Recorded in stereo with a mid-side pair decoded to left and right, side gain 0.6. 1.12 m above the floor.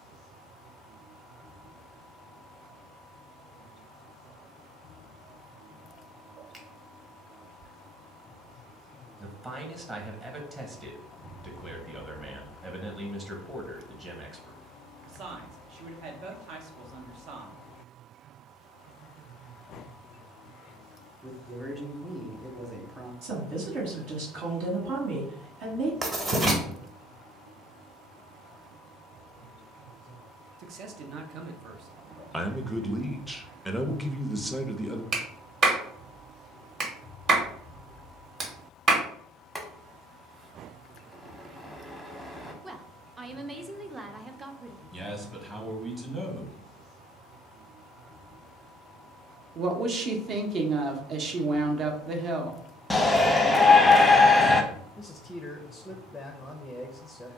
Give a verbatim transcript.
The finest I have ever tested, declared the other man, evidently Mister Porter, the gym expert. Besides, she would have had both high schools under song. With George and Queen, it was a prompt. Some visitors have just called in upon me, and they... Success did not come at first. I am a good leech, and I will give you the sight of the other... Well, I am amazingly glad I have got rid of it. Yes, but how are we to know? What was she thinking of as she wound up the hill? Missus Teeter slipped back on the eggs and said,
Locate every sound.
6.5 s a finger snap: 25° right, 1.1 m
9.2 s a man speaking: 20° right, 1.1 m
15.1 s a woman speaking: 65° right, 0.9 m
21.2 s a man speaking: 10° right, 1.0 m
23.2 s a woman speaking: 65° right, 1.3 m
26.0 s writing: 25° right, 1.0 m
30.6 s a man speaking: 55° right, 0.6 m
32.3 s a man speaking: 5° right, 0.6 m
35.1 s a clap: 40° right, 1.0 m
39.5 s boiling: 5° right, 0.9 m
42.6 s a woman speaking: 20° right, 0.6 m
44.9 s a man speaking: 10° right, 1.0 m
49.5 s a woman speaking: 40° right, 0.7 m
52.9 s a shout: 10° left, 0.7 m
55.0 s a man speaking: 10° left, 0.5 m